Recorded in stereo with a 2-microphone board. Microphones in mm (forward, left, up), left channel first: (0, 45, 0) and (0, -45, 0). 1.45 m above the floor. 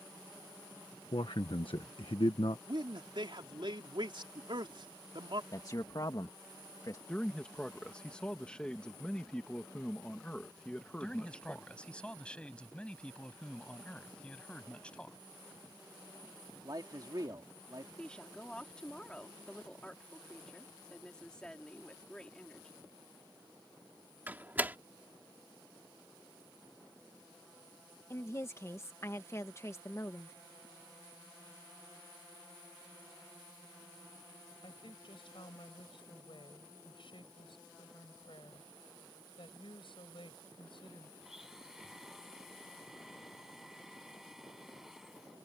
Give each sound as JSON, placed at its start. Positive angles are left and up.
{"t": 1.1, "sound": "a man speaking", "side_deg": 70}
{"t": 2.7, "sound": "a man speaking", "side_deg": -60}
{"t": 5.5, "sound": "a man speaking", "side_deg": 45}
{"t": 7.1, "sound": "a man speaking", "side_deg": 10}
{"t": 11.0, "sound": "a man speaking", "side_deg": 10}
{"t": 16.6, "sound": "a man speaking", "side_deg": -45}
{"t": 18.0, "sound": "a woman speaking", "side_deg": 10}
{"t": 24.3, "sound": "a door slam", "side_deg": -20}
{"t": 28.1, "sound": "a woman speaking", "side_deg": 30}
{"t": 34.6, "sound": "a woman speaking", "side_deg": 70}
{"t": 41.2, "sound": "a blender", "side_deg": -5}